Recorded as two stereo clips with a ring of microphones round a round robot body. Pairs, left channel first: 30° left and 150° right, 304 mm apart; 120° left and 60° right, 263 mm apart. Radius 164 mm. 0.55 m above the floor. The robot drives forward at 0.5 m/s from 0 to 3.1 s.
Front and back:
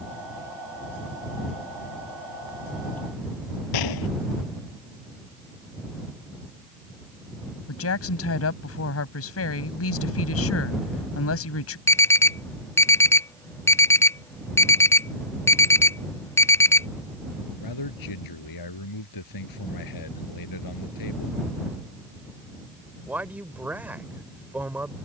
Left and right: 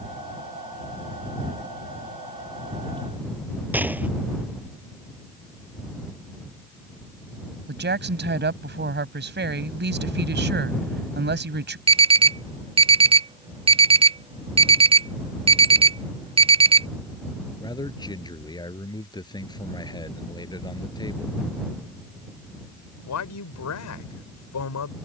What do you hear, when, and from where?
3.7 s a gunshot: 25° left
7.7 s a woman speaking: 15° right
11.9 s an alarm: 40° right
17.6 s a man speaking: 45° left
23.1 s a man speaking: 125° left